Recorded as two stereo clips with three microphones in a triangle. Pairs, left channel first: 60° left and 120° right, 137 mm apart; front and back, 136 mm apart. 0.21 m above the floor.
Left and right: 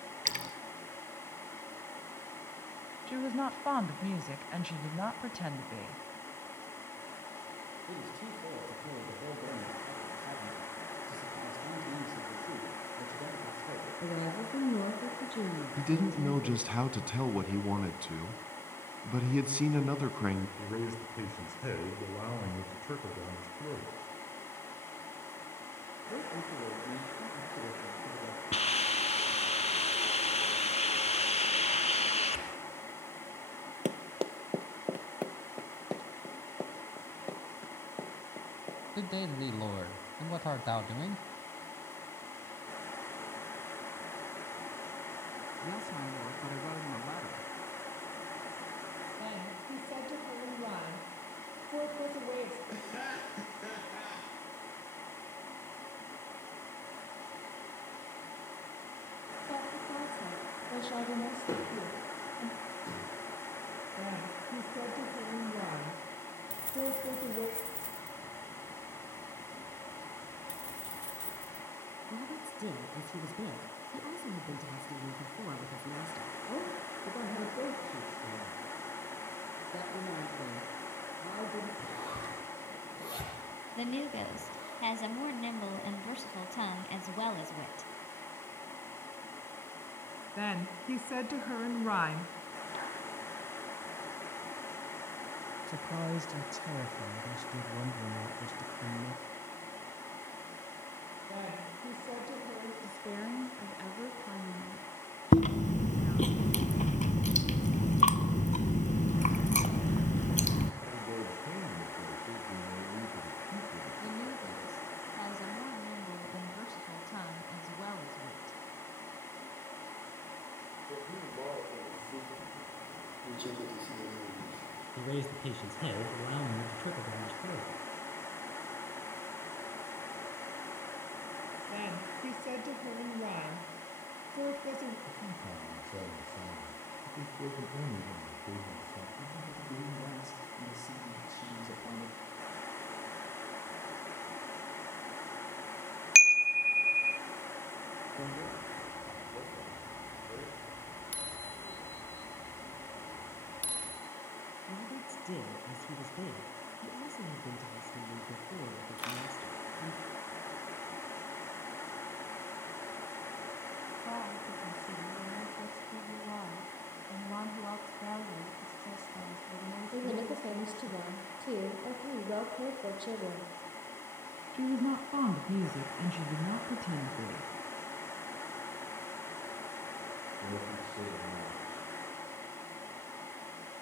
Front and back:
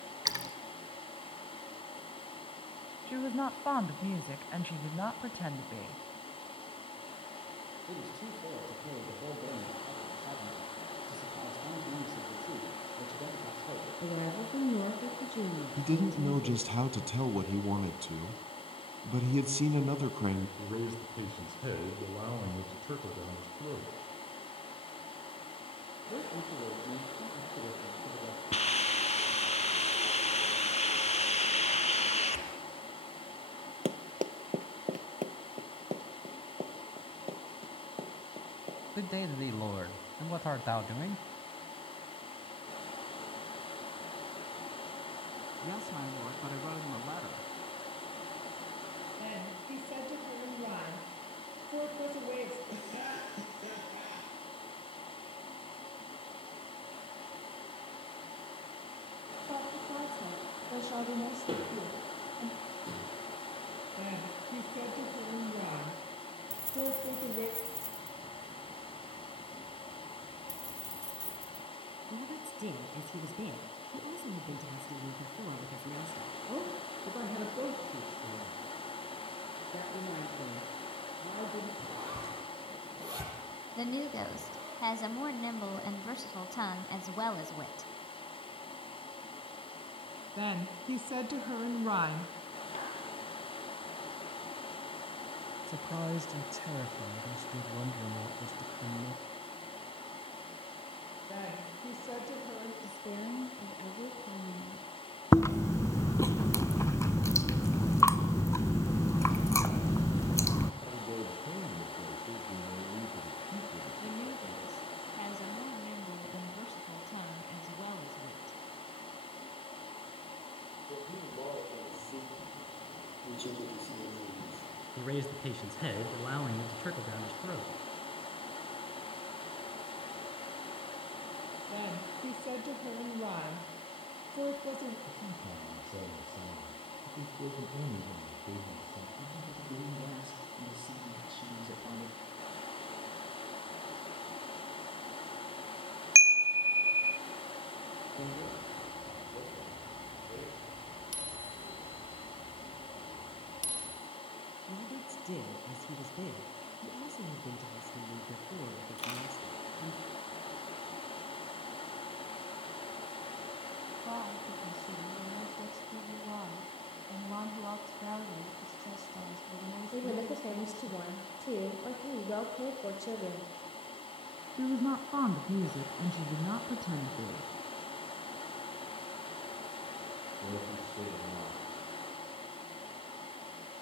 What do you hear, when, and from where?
0.2 s a splash: 120° right, 1.9 m
3.1 s a woman speaking: 50° right, 1.1 m
7.9 s a man speaking: 120° right, 8 m
14.0 s a woman speaking: 25° left, 3 m
15.8 s a man speaking: 160° left, 1.6 m
20.6 s a man speaking: 130° left, 4 m
26.1 s a man speaking: 40° left, 5.5 m
28.5 s a hiss: 30° left, 2.5 m
33.9 s running footsteps: 145° right, 1.0 m; by 38.8 s 130° left, 5 m
39.0 s a man speaking: 50° left, 1.1 m
45.6 s a woman speaking: 120° left, 1.8 m
49.2 s a woman speaking: 175° right, 8 m
52.7 s laughter: 145° left, 4 m
59.5 s a woman speaking: 115° left, 7.5 m
61.5 s a man speaking: 130° left, 5.5 m
64.0 s a woman speaking: straight behind, 4.5 m
66.5 s keys jangling: 115° left, 4 m
72.1 s a woman speaking: 175° right, 2.5 m
76.5 s a man speaking: 115° left, 4 m
79.7 s a woman speaking: 15° left, 3.5 m
81.8 s a zipper: 120° left, 8 m
83.8 s a woman speaking: 55° left, 1.6 m
90.4 s a woman speaking: 135° left, 2.5 m
92.7 s a clap: 25° left, 7 m
95.7 s a man speaking: 140° right, 1.0 m
101.3 s a woman speaking: 70° right, 9.5 m
102.8 s a woman speaking: 25° right, 3 m
105.3 s chewing: 65° left, 1.3 m
110.8 s a man speaking: 120° right, 3.5 m
114.0 s a woman speaking: 5° left, 1.8 m
120.9 s a man speaking: 40° right, 7.5 m
125.0 s a man speaking: 85° left, 2.5 m
131.7 s a woman speaking: 130° right, 4.5 m
135.1 s a man speaking: 170° left, 4 m
139.2 s a man speaking: 130° left, 9.5 m
146.2 s a chime: 155° left, 0.6 m
148.2 s a bicycle bell: 20° right, 5.5 m
154.7 s a woman speaking: 30° left, 3.5 m
159.0 s a dropped coin: 45° right, 10 m
164.1 s a woman speaking: 125° left, 1.9 m
169.9 s a woman speaking: 65° right, 5.5 m
174.5 s a woman speaking: 130° right, 2.0 m
180.4 s a man speaking: 115° right, 9.5 m